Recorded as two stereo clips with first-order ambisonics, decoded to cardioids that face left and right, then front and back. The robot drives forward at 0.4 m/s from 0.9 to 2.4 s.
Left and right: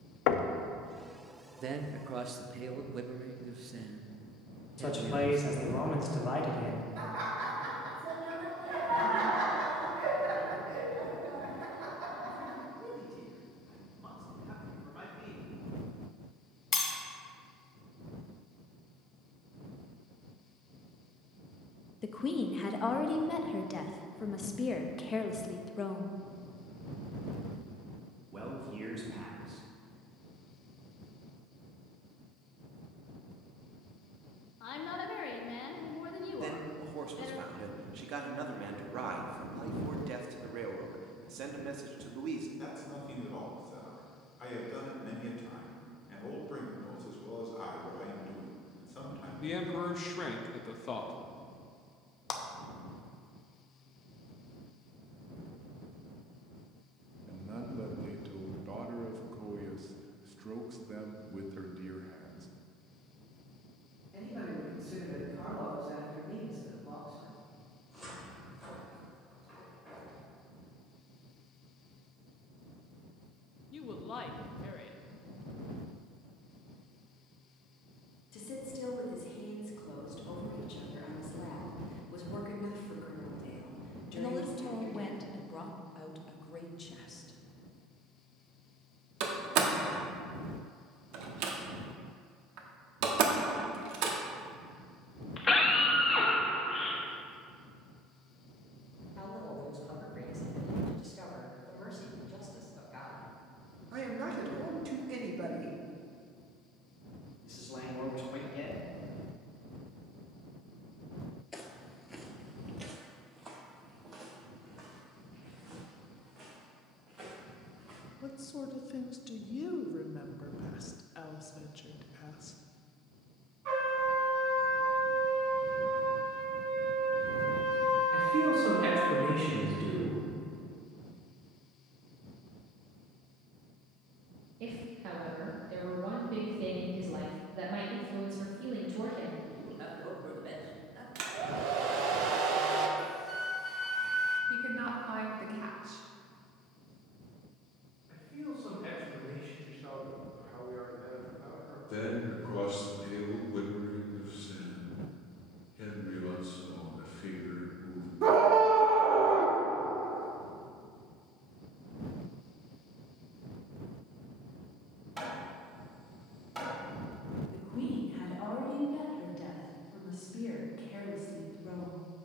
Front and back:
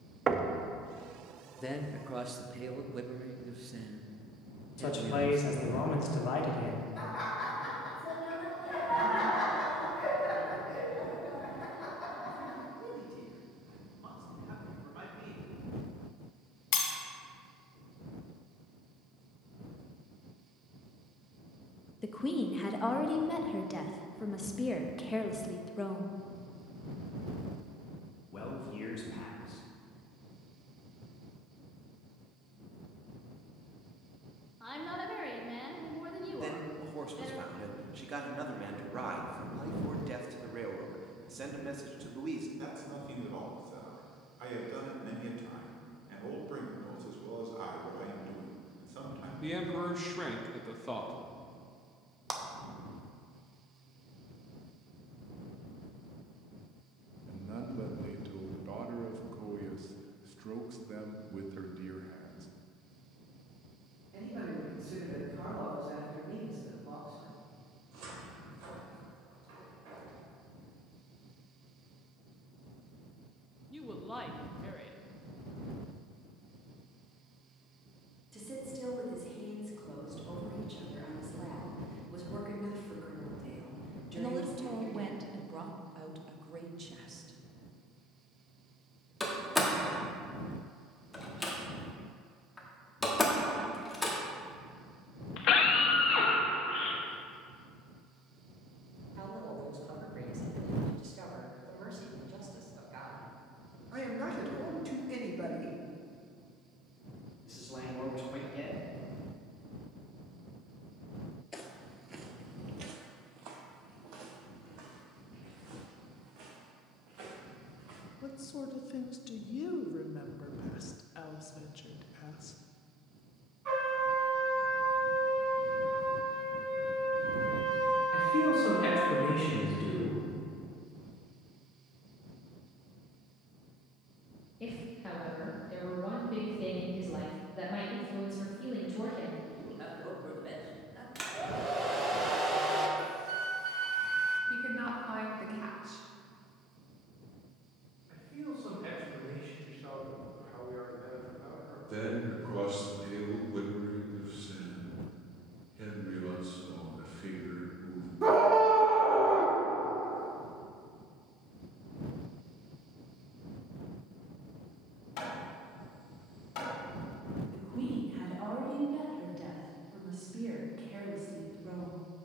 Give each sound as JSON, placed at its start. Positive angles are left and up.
{"t": 0.3, "sound": "knocking", "azimuth_deg": 110, "distance_m": 0.5}
{"t": 1.6, "sound": "a man speaking", "azimuth_deg": -75, "distance_m": 0.5}
{"t": 4.8, "sound": "a man speaking", "azimuth_deg": 25, "distance_m": 1.4}
{"t": 7.0, "sound": "laughter", "azimuth_deg": -90, "distance_m": 2.5}
{"t": 12.8, "sound": "a man speaking", "azimuth_deg": -170, "distance_m": 1.8}
{"t": 16.7, "sound": "breaking glass", "azimuth_deg": 30, "distance_m": 1.5}
{"t": 22.0, "sound": "a woman speaking", "azimuth_deg": 60, "distance_m": 0.5}
{"t": 28.3, "sound": "a man speaking", "azimuth_deg": -25, "distance_m": 0.9}
{"t": 34.6, "sound": "a woman speaking", "azimuth_deg": 90, "distance_m": 0.9}
{"t": 36.4, "sound": "a man speaking", "azimuth_deg": -120, "distance_m": 1.0}
{"t": 42.6, "sound": "a man speaking", "azimuth_deg": 160, "distance_m": 1.9}
{"t": 49.4, "sound": "a man speaking", "azimuth_deg": 95, "distance_m": 0.6}
{"t": 52.3, "sound": "a clap", "azimuth_deg": 120, "distance_m": 0.7}
{"t": 57.3, "sound": "a man speaking", "azimuth_deg": -150, "distance_m": 0.8}
{"t": 64.1, "sound": "a man speaking", "azimuth_deg": 180, "distance_m": 2.0}
{"t": 67.9, "sound": "a cupboard door", "azimuth_deg": -175, "distance_m": 2.5}
{"t": 73.7, "sound": "a woman speaking", "azimuth_deg": 85, "distance_m": 0.6}
{"t": 78.3, "sound": "a woman speaking", "azimuth_deg": 105, "distance_m": 1.8}
{"t": 84.2, "sound": "a woman speaking", "azimuth_deg": 145, "distance_m": 0.8}
{"t": 89.2, "sound": "a door slam", "azimuth_deg": -85, "distance_m": 1.2}
{"t": 95.4, "sound": "a scream", "azimuth_deg": 25, "distance_m": 1.2}
{"t": 99.2, "sound": "a man speaking", "azimuth_deg": 180, "distance_m": 2.5}
{"t": 103.9, "sound": "a man speaking", "azimuth_deg": -120, "distance_m": 1.5}
{"t": 107.4, "sound": "a man speaking", "azimuth_deg": 80, "distance_m": 1.4}
{"t": 111.5, "sound": "footsteps", "azimuth_deg": 40, "distance_m": 0.8}
{"t": 118.2, "sound": "a woman speaking", "azimuth_deg": 35, "distance_m": 0.6}
{"t": 123.7, "sound": "a trumpet", "azimuth_deg": -130, "distance_m": 2.5}
{"t": 128.1, "sound": "a man speaking", "azimuth_deg": -50, "distance_m": 1.6}
{"t": 134.6, "sound": "a woman speaking", "azimuth_deg": -85, "distance_m": 1.2}
{"t": 139.5, "sound": "a man speaking", "azimuth_deg": -115, "distance_m": 2.5}
{"t": 141.2, "sound": "a hair dryer", "azimuth_deg": -105, "distance_m": 1.1}
{"t": 143.0, "sound": "a flute", "azimuth_deg": 170, "distance_m": 1.0}
{"t": 144.5, "sound": "a woman speaking", "azimuth_deg": -110, "distance_m": 1.6}
{"t": 148.1, "sound": "a man speaking", "azimuth_deg": 155, "distance_m": 3.5}
{"t": 149.6, "sound": "a man speaking", "azimuth_deg": -140, "distance_m": 3.0}
{"t": 151.9, "sound": "a man speaking", "azimuth_deg": 130, "distance_m": 2.5}
{"t": 158.2, "sound": "a scream", "azimuth_deg": -115, "distance_m": 1.3}
{"t": 165.2, "sound": "hammering", "azimuth_deg": -10, "distance_m": 2.5}
{"t": 167.5, "sound": "a woman speaking", "azimuth_deg": 120, "distance_m": 1.4}